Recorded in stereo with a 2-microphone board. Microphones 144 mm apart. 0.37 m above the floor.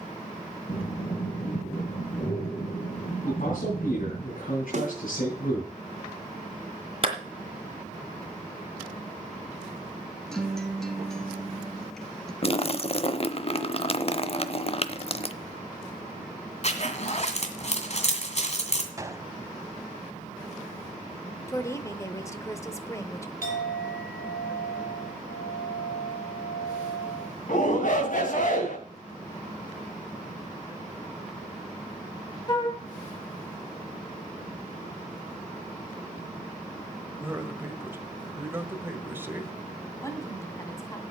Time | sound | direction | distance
0.7 | breathing | 45° left (ahead or behind) | 3 m
3.2 | a man speaking | 70° left (ahead or behind) | 4 m
4.7 | a snare drum | 55° right (ahead or behind) | 3 m
7.0 | a clap | 40° right (ahead or behind) | 2.5 m
10.3 | a guitar | 5° left (ahead or behind) | 1.7 m
12.4 | a splash | 40° left (ahead or behind) | 0.7 m
16.6 | a zipper | 50° left (ahead or behind) | 2.0 m
19.0 | a gunshot | 20° right (ahead or behind) | 0.8 m
21.5 | a woman speaking | 20° left (ahead or behind) | 1.0 m
23.4 | a clink | 85° left | 7 m
27.5 | a shout | 65° left (ahead or behind) | 3 m
32.5 | a flute | 30° left (ahead or behind) | 1.6 m
37.2 | a man speaking | 15° right (ahead or behind) | 1.4 m
40.0 | a woman speaking | 20° left (ahead or behind) | 2 m